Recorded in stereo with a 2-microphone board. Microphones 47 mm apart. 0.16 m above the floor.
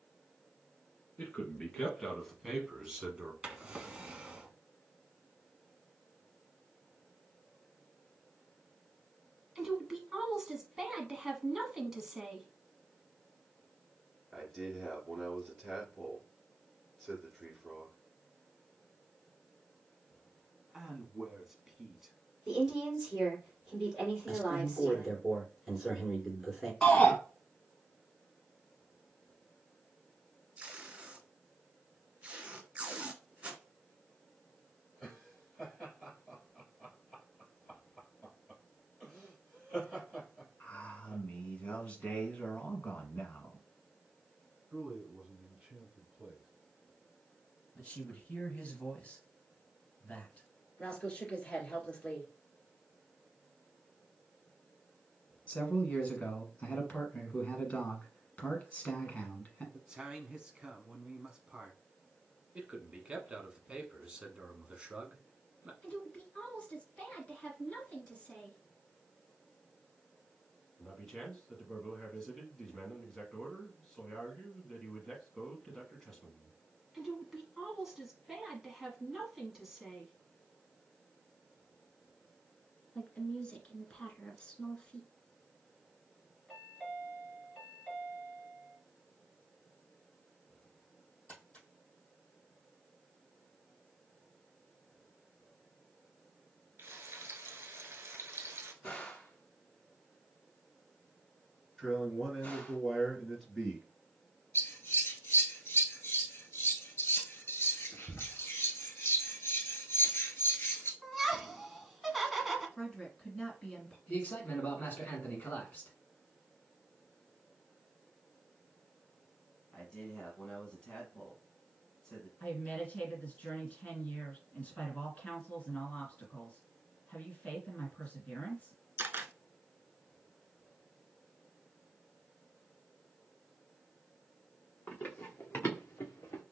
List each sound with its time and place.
1.2 s a man speaking: 30° left (ahead or behind), 1.4 m; by 3.3 s 25° right (ahead or behind), 1.3 m
3.4 s a drawer: 25° right (ahead or behind), 0.8 m
9.6 s a woman speaking: 10° right (ahead or behind), 1.1 m
14.3 s a man speaking: centre (ahead or behind), 2 m
20.7 s a man speaking: 10° right (ahead or behind), 1.1 m
22.5 s a woman speaking: 5° right (ahead or behind), 2 m
24.3 s a man speaking: 5° right (ahead or behind), 2.5 m
26.8 s a shout: 25° left (ahead or behind), 1.3 m
30.6 s tape being pulled: 30° right (ahead or behind), 1.9 m
35.0 s laughter: 10° left (ahead or behind), 2.5 m
40.6 s a man speaking: 30° left (ahead or behind), 1.4 m
44.7 s a man speaking: 20° right (ahead or behind), 1.3 m
47.8 s a man speaking: 25° left (ahead or behind), 2.5 m
50.8 s a woman speaking: 20° left (ahead or behind), 2.5 m
55.5 s a man speaking: 30° left (ahead or behind), 1.3 m
59.7 s a man speaking: 20° right (ahead or behind), 1.2 m
62.5 s a man speaking: 20° right (ahead or behind), 1.2 m
65.8 s a woman speaking: 30° left (ahead or behind), 2.5 m
70.8 s a man speaking: 10° left (ahead or behind), 1.6 m
76.9 s a woman speaking: 5° right (ahead or behind), 1.3 m
83.0 s a woman speaking: 20° left (ahead or behind), 1.6 m
86.5 s a chime: 5° left (ahead or behind), 2.5 m
91.3 s crumpling: 30° left (ahead or behind), 2.5 m
96.8 s frying: 65° right (ahead or behind), 0.9 m
98.8 s a gunshot: 35° left (ahead or behind), 1.9 m
101.8 s a man speaking: 5° left (ahead or behind), 1.8 m
104.5 s scissors: 55° left (ahead or behind), 1.1 m
111.0 s laughter: centre (ahead or behind), 1.1 m
112.8 s a woman speaking: 15° left (ahead or behind), 2.0 m
114.1 s a man speaking: 35° left (ahead or behind), 1.6 m
119.7 s a man speaking: 20° left (ahead or behind), 1.3 m
122.4 s a woman speaking: 35° left (ahead or behind), 2.5 m
129.0 s a camera shutter: 50° right (ahead or behind), 0.5 m
134.9 s running footsteps: 30° left (ahead or behind), 1.7 m; by 136.4 s 85° left, 1.1 m